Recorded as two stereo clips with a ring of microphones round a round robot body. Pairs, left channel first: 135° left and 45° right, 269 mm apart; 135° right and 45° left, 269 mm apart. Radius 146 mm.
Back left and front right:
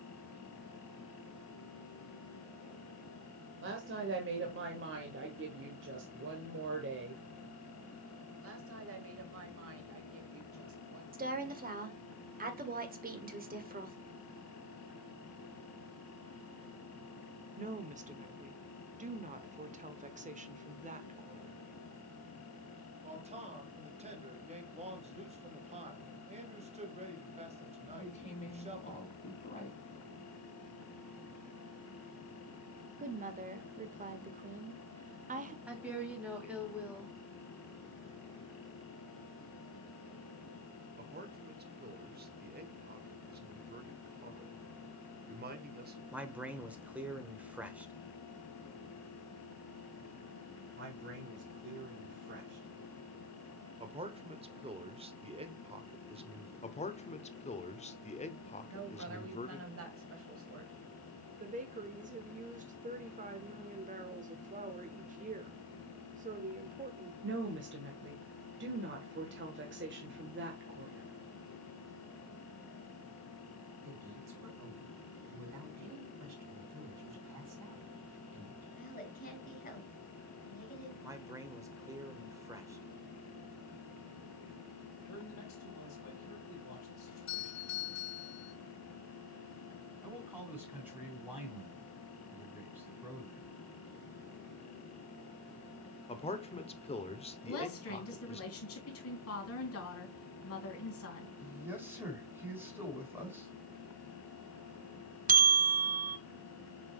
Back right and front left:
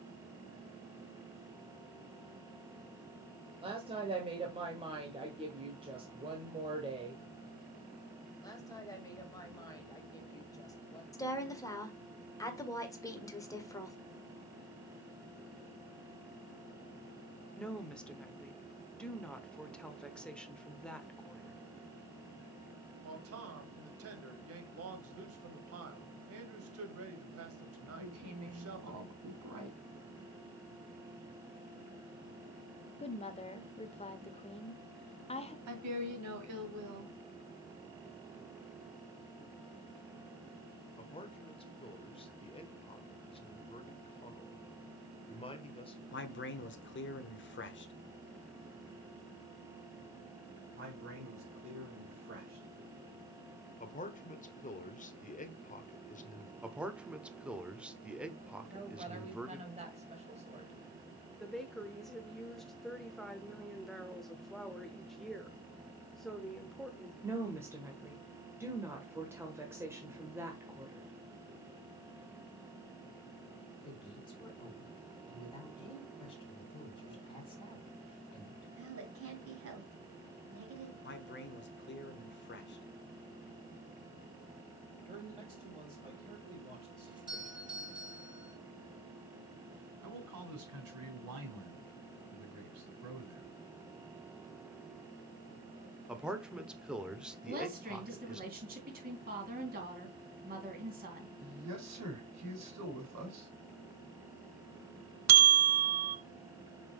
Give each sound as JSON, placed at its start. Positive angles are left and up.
{"t": 3.6, "sound": "a woman speaking", "azimuth_deg": -20, "distance_m": 1.4}
{"t": 8.4, "sound": "a woman speaking", "azimuth_deg": -60, "distance_m": 2.0}
{"t": 11.1, "sound": "a woman speaking", "azimuth_deg": -65, "distance_m": 1.6}
{"t": 17.6, "sound": "a woman speaking", "azimuth_deg": -55, "distance_m": 1.2}
{"t": 23.0, "sound": "a man speaking", "azimuth_deg": 20, "distance_m": 1.7}
{"t": 28.0, "sound": "a woman speaking", "azimuth_deg": 70, "distance_m": 3.5}
{"t": 33.0, "sound": "a woman speaking", "azimuth_deg": -85, "distance_m": 0.9}
{"t": 35.7, "sound": "a woman speaking", "azimuth_deg": 40, "distance_m": 2.5}
{"t": 41.0, "sound": "a man speaking", "azimuth_deg": -75, "distance_m": 1.6}
{"t": 46.1, "sound": "a man speaking", "azimuth_deg": -130, "distance_m": 1.1}
{"t": 50.8, "sound": "a man speaking", "azimuth_deg": -5, "distance_m": 3.0}
{"t": 53.8, "sound": "a man speaking", "azimuth_deg": -100, "distance_m": 1.1}
{"t": 56.6, "sound": "a man speaking", "azimuth_deg": 125, "distance_m": 0.9}
{"t": 58.7, "sound": "a woman speaking", "azimuth_deg": -20, "distance_m": 2.5}
{"t": 61.4, "sound": "a woman speaking", "azimuth_deg": -50, "distance_m": 0.9}
{"t": 67.2, "sound": "a woman speaking", "azimuth_deg": -30, "distance_m": 1.6}
{"t": 73.8, "sound": "a man speaking", "azimuth_deg": -65, "distance_m": 3.5}
{"t": 78.8, "sound": "a woman speaking", "azimuth_deg": 80, "distance_m": 4.0}
{"t": 81.0, "sound": "a man speaking", "azimuth_deg": -120, "distance_m": 1.2}
{"t": 85.0, "sound": "a man speaking", "azimuth_deg": 115, "distance_m": 3.0}
{"t": 87.1, "sound": "a doorbell", "azimuth_deg": 115, "distance_m": 3.5}
{"t": 90.0, "sound": "a man speaking", "azimuth_deg": 40, "distance_m": 4.0}
{"t": 96.1, "sound": "a man speaking", "azimuth_deg": 125, "distance_m": 1.1}
{"t": 97.5, "sound": "a woman speaking", "azimuth_deg": 100, "distance_m": 3.0}
{"t": 101.4, "sound": "a man speaking", "azimuth_deg": 35, "distance_m": 4.0}
{"t": 105.3, "sound": "a bell", "azimuth_deg": 15, "distance_m": 0.7}